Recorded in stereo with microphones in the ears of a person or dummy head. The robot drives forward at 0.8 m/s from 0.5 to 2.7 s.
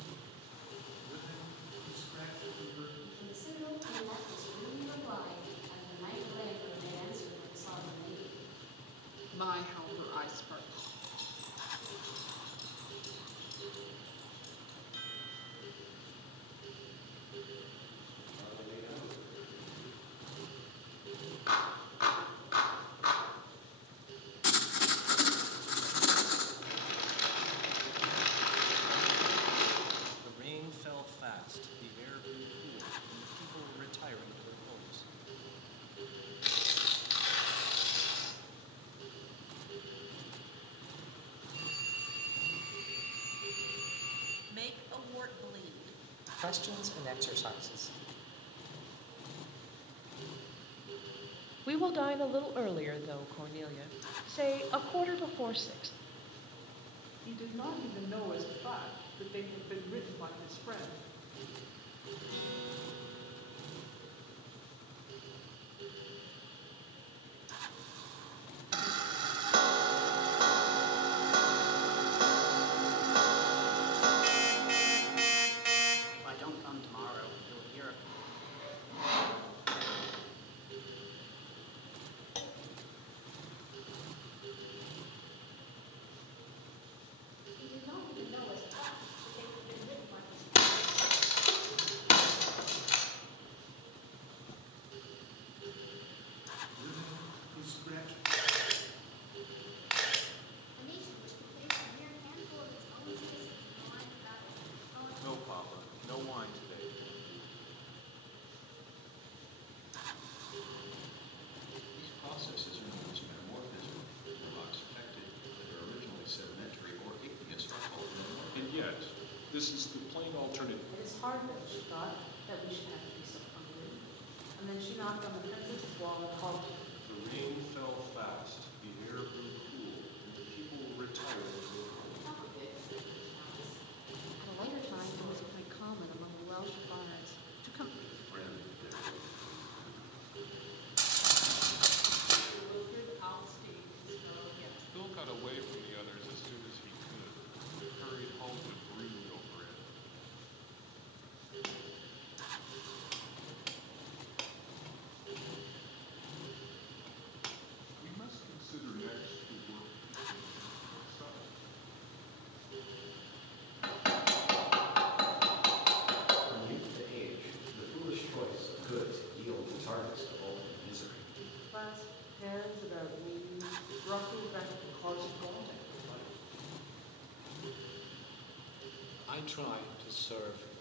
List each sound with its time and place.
1.0 s a man speaking: 20° right (ahead or behind), 3.5 m; by 2.9 s 15° right (ahead or behind), 5 m
3.0 s a woman speaking: 20° right (ahead or behind), 5 m
9.3 s a woman speaking: 70° left (ahead or behind), 1.0 m
10.7 s cutlery clinking: 75° left (ahead or behind), 5 m
14.9 s a chime: 60° left (ahead or behind), 2.5 m
18.4 s a man speaking: 30° left (ahead or behind), 4 m
21.5 s a clap: 45° left (ahead or behind), 1.3 m
24.4 s writing: 50° left (ahead or behind), 0.7 m
26.6 s crumpling: 50° left (ahead or behind), 1.1 m
30.2 s a man speaking: 40° right (ahead or behind), 0.6 m
36.4 s tearing paper: 60° left (ahead or behind), 1.2 m
41.5 s a phone ringing: 15° left (ahead or behind), 3 m
44.5 s a woman speaking: 40° right (ahead or behind), 0.6 m
46.4 s a man speaking: 20° right (ahead or behind), 0.9 m
51.7 s a woman speaking: centre (ahead or behind), 0.5 m
57.2 s a woman speaking: 5° left (ahead or behind), 1.3 m
62.3 s a guitar: 75° left (ahead or behind), 1.8 m
68.7 s a chime: 30° right (ahead or behind), 0.6 m
74.2 s an alarm clock: 5° right (ahead or behind), 3.5 m
76.1 s a man speaking: centre (ahead or behind), 1.4 m
78.0 s sawing: 60° left (ahead or behind), 3.5 m
79.7 s a cupboard door: 5° left (ahead or behind), 2 m
82.3 s a clunk: 40° left (ahead or behind), 0.5 m
87.6 s a woman speaking: 65° left (ahead or behind), 4 m
90.5 s breaking glass: 40° left (ahead or behind), 1.1 m
93.5 s a whoosh: 20° left (ahead or behind), 0.9 m
96.8 s a man speaking: 30° right (ahead or behind), 2.5 m
98.2 s a camera shutter: centre (ahead or behind), 1.3 m
100.8 s a woman speaking: 80° left, 1.9 m
105.2 s a man speaking: 20° left (ahead or behind), 1.3 m
112.0 s a man speaking: 35° left (ahead or behind), 2 m
118.5 s a man speaking: 85° left, 1.1 m
120.9 s a woman speaking: 5° left (ahead or behind), 1.8 m
127.1 s a man speaking: 35° left (ahead or behind), 2.5 m
132.2 s a woman speaking: 20° right (ahead or behind), 4.5 m
134.4 s a woman speaking: 80° left, 1.0 m
138.0 s a man speaking: 5° right (ahead or behind), 4 m
141.0 s crumpling: 20° right (ahead or behind), 1.1 m
142.5 s a woman speaking: 40° left (ahead or behind), 1.9 m
144.9 s a man speaking: 10° left (ahead or behind), 0.8 m
151.6 s chopping: 5° right (ahead or behind), 0.9 m
158.0 s a man speaking: 15° left (ahead or behind), 1.1 m
163.8 s hammering: 45° left (ahead or behind), 2 m
166.5 s a man speaking: 45° left (ahead or behind), 3 m
171.4 s a woman speaking: 10° left (ahead or behind), 1.5 m
174.8 s a woman speaking: 70° left (ahead or behind), 3.5 m
179.3 s a man speaking: 40° left (ahead or behind), 0.9 m